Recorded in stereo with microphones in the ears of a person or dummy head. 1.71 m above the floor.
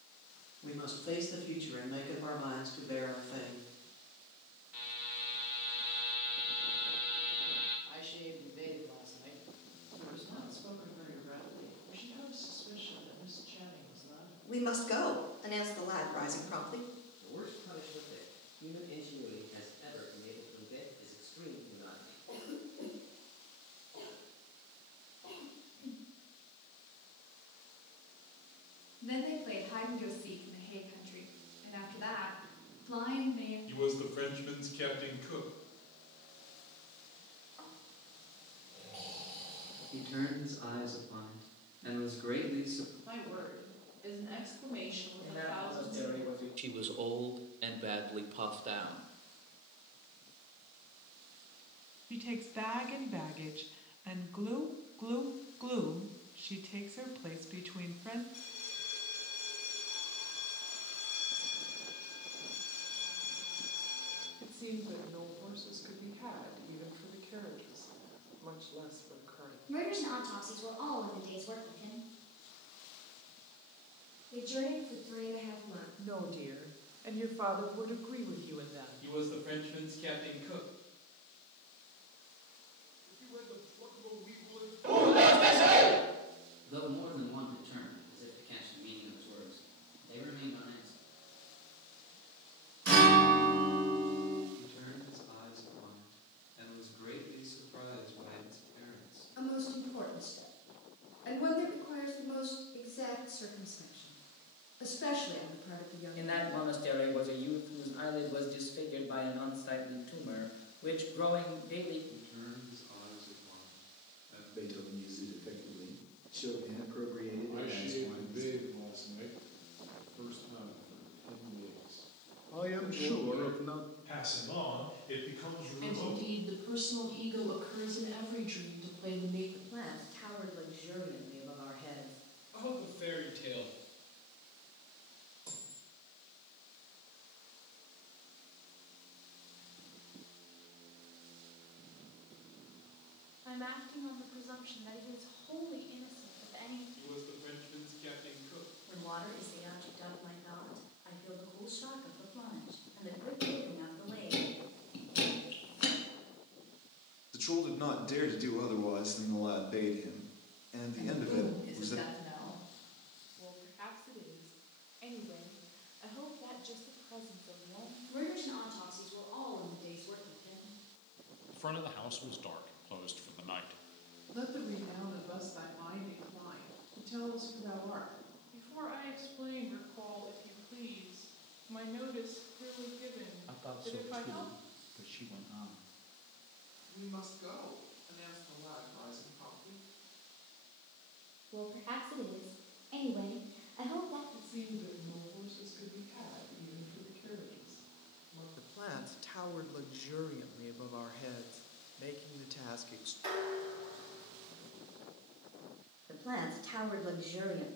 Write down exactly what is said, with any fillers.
We must face the future and make up our minds to bear our fate. I shaved and bathed last night. There was not spoken very rapidly. We should have a suspicion that Miss Channing was not. We must go, announced the lad, rising promptly. The worst punishment that human ingenuity has ever been able to invent is extreme humanity. Then they played hide-and-go-seek in the hay country, and after that, Blind named... He was the Frenchman's Captain Cook. He turned his eyes upon it, and was greatly surprised. My word is an exclamation with a thousand... She was old and badly puffed down. She takes bag and baggage, and glue, glue, glue, she takes her place between friends... It seemed that no horses could be had, even for the carriages, much less for the cart. Murders and autopsies were all in the day's work with him. They journeyed for three and a half months. No, dear, and your father would agree with you in that. He was the Frenchman's Captain Cook. If you read the pluckable weevil... Who does this say? Though more than one had turned, as if to catch the meaning of his words, they remained unanswered. Greatly surprised by its appearance. A most important step, and one that requires the most exact circumspection, especially on the part of the young man. In that monastery was a youth whose eyelid was disfigured by an unsightly tumor, which, growing daily... He turned his eyes upon it, and Beethoven used it effectively, showed the appropriated I shaved bathed last night, first time for ten days. I am sure of not passing on, it becomes remote. And indeed, the personal ego occurs in every dream to play the mate. The plants towered luxuriantly above our heads. Oh, the fairy tale. I'm acting on the presumption that it is wholly innocent of anything. He was the Frenchman's Captain Cook. When water is the object of my thought, I feel the cool shock of the plunge, and the quick moving of the lake. The troll did not dare to do otherwise than the lad bade him, and the and end of it was that... that now? Well, perhaps it is. Anyway, I hope that just the presence of one... Murders and autopsies were all in the day's work with him. The front of the house was dark, closed for the night. Let the renown of us thy mind incline, to tell us who thou art. Before I explain, recall, if you please, my notice clearly given. I thought so too, but she went on. We must go, announced the lad, rising promptly. Well, perhaps it is. Anyway, I hope that... It seemed that no horses could be had, even for the carriages. The plants towered luxuriantly above our heads, making the task extreme. The plants towered luxuriantly.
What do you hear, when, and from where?
0.6 s a man speaking: 25° left (ahead or behind), 2.5 m
4.7 s a buzzer: 10° right (ahead or behind), 3 m
7.9 s a man speaking: 10° right (ahead or behind), 1.7 m
10.0 s a woman speaking: 15° right (ahead or behind), 3 m
14.4 s a woman speaking: 45° left (ahead or behind), 1.3 m
17.2 s a man speaking: 70° left (ahead or behind), 2 m
22.3 s a cough: 50° left (ahead or behind), 1.9 m
29.0 s a woman speaking: 65° left (ahead or behind), 2 m
33.7 s a man speaking: 60° left (ahead or behind), 1.6 m
37.6 s snoring: 5° right (ahead or behind), 2.5 m
39.9 s a man speaking: 50° right (ahead or behind), 3 m
43.0 s a woman speaking: 20° right (ahead or behind), 3.5 m
45.2 s a man speaking: 65° left (ahead or behind), 2 m
46.6 s a man speaking: 35° right (ahead or behind), 0.7 m
52.1 s a woman speaking: 10° right (ahead or behind), 0.7 m
58.3 s a bell: 80° left, 0.7 m
64.4 s a woman speaking: 20° right (ahead or behind), 1.1 m
69.7 s a woman speaking: 15° right (ahead or behind), 2.5 m
74.3 s a woman speaking: 20° left (ahead or behind), 3 m
76.0 s a woman speaking: 20° right (ahead or behind), 0.8 m
79.0 s a man speaking: 5° right (ahead or behind), 1.5 m
83.1 s a man speaking: 40° right (ahead or behind), 2.0 m
84.8 s a shout: 45° right (ahead or behind), 1.0 m
86.7 s a man speaking: 50° right (ahead or behind), 1.7 m
92.8 s a guitar: 50° right (ahead or behind), 2.5 m
94.5 s a man speaking: 35° left (ahead or behind), 2.5 m
99.4 s a woman speaking: 65° left (ahead or behind), 1.3 m
106.2 s a man speaking: 50° left (ahead or behind), 1.5 m
112.1 s a man speaking: 40° right (ahead or behind), 2.5 m
114.5 s a man speaking: 5° left (ahead or behind), 2.5 m
117.5 s a man speaking: 45° right (ahead or behind), 1.2 m
122.5 s a man speaking: 5° left (ahead or behind), 0.8 m
124.0 s a man speaking: 35° left (ahead or behind), 1.4 m
125.8 s a woman speaking: 60° right (ahead or behind), 1.7 m
129.5 s a woman speaking: centre (ahead or behind), 1.0 m
132.5 s a man speaking: 50° left (ahead or behind), 1.8 m
135.5 s a dropped coin: 30° right (ahead or behind), 1.9 m
143.4 s a woman speaking: 20° right (ahead or behind), 1.3 m
147.0 s a man speaking: 35° left (ahead or behind), 2.5 m
148.9 s a woman speaking: 15° left (ahead or behind), 2.5 m
153.4 s ticking: 60° left (ahead or behind), 1.6 m
157.3 s a man speaking: 45° left (ahead or behind), 0.8 m
161.0 s a woman speaking: 50° left (ahead or behind), 2.0 m
163.4 s a woman speaking: centre (ahead or behind), 2 m
168.1 s a woman speaking: 60° left (ahead or behind), 1.0 m
171.5 s a man speaking: 55° left (ahead or behind), 0.6 m
174.3 s a woman speaking: 20° right (ahead or behind), 2.0 m
178.5 s a woman speaking: 20° right (ahead or behind), 1.6 m
183.5 s a man speaking: 25° right (ahead or behind), 0.7 m
186.9 s a woman speaking: 35° right (ahead or behind), 3 m
191.5 s a woman speaking: 30° right (ahead or behind), 0.8 m
194.3 s a woman speaking: 60° left (ahead or behind), 2.5 m
198.6 s a woman speaking: 70° left (ahead or behind), 0.6 m
203.2 s dishes clattering: 30° right (ahead or behind), 2.5 m
206.1 s a woman speaking: 20° right (ahead or behind), 1.3 m